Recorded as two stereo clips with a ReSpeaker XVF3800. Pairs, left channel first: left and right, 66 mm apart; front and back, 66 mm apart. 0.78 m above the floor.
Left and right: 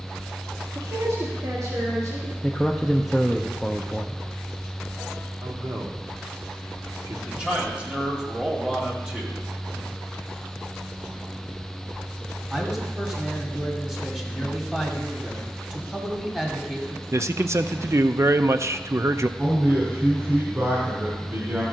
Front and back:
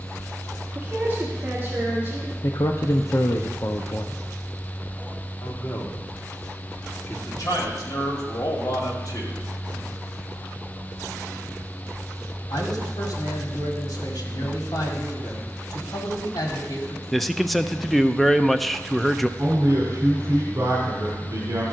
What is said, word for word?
They corrupted him thoroughly, the poor old boy. Oh, no. Mister China's nerves were all wrought up, too. I was the first man of your administration nearly five years ago to publicly advocate. This he consented to do very much to her joy. Only a few feet back of it began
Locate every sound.
0.8 s a woman speaking: 120° right, 1.5 m; by 2.3 s 125° right, 2.5 m
2.4 s a man speaking: straight ahead, 0.7 m
5.4 s a man speaking: 60° right, 1.5 m
7.3 s a man speaking: 20° right, 2 m
12.5 s a man speaking: 10° right, 1.8 m
17.1 s a man speaking: 90° right, 0.5 m
19.4 s a man speaking: 140° right, 2.5 m